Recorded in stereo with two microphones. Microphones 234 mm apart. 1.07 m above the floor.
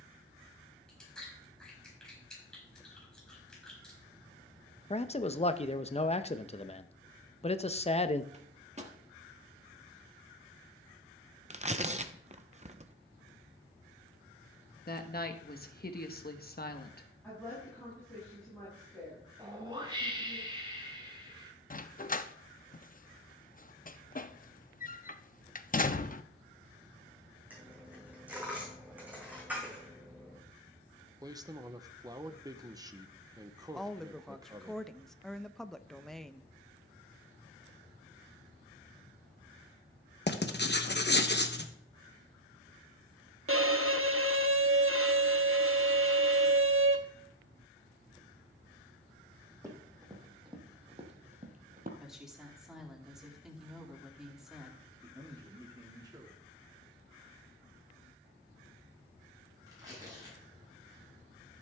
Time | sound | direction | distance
0.9 | chewing | 5° left (ahead or behind) | 4.5 m
4.9 | a man speaking | 25° left (ahead or behind) | 0.6 m
8.3 | a microwave | 30° right (ahead or behind) | 1.3 m
11.5 | tearing paper | 30° right (ahead or behind) | 0.7 m
14.9 | a woman speaking | 40° left (ahead or behind) | 1.2 m
17.2 | a woman speaking | 5° left (ahead or behind) | 7 m
19.4 | a whoosh | 20° right (ahead or behind) | 1.9 m
21.7 | a dog barking | 35° left (ahead or behind) | 0.5 m
27.5 | a dropped coin | 5° right (ahead or behind) | 4.5 m
31.2 | a man speaking | 15° right (ahead or behind) | 0.8 m
33.7 | a woman speaking | centre (ahead or behind) | 0.5 m
40.3 | writing | 45° left (ahead or behind) | 0.9 m
43.5 | a violin | 65° right (ahead or behind) | 1.0 m
49.6 | running footsteps | 15° right (ahead or behind) | 3 m
52.0 | a woman speaking | centre (ahead or behind) | 2.5 m
55.0 | a man speaking | 15° right (ahead or behind) | 2 m
59.7 | tearing paper | 15° right (ahead or behind) | 6 m